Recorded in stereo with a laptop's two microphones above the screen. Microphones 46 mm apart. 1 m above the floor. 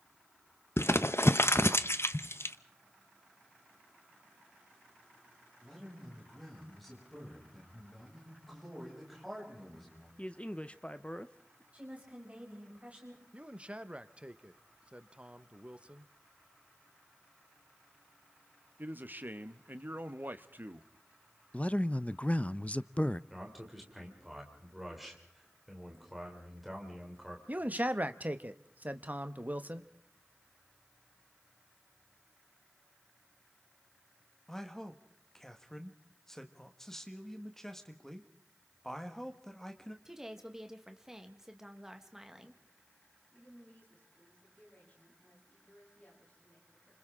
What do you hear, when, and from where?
0.8 s crumpling: 65° left (ahead or behind), 0.6 m
5.6 s a man speaking: centre (ahead or behind), 6.5 m
10.2 s a man speaking: 25° left (ahead or behind), 0.7 m
11.7 s a woman speaking: 30° right (ahead or behind), 5.5 m
13.3 s a man speaking: 25° right (ahead or behind), 1.1 m
18.8 s a man speaking: 45° right (ahead or behind), 0.8 m
21.5 s a man speaking: 30° left (ahead or behind), 0.5 m
23.3 s a man speaking: 5° right (ahead or behind), 3 m
27.5 s a man speaking: 40° right (ahead or behind), 0.8 m
34.5 s a man speaking: 10° left (ahead or behind), 1.3 m
40.0 s a woman speaking: 10° right (ahead or behind), 1.3 m
43.3 s a woman speaking: 35° left (ahead or behind), 9.5 m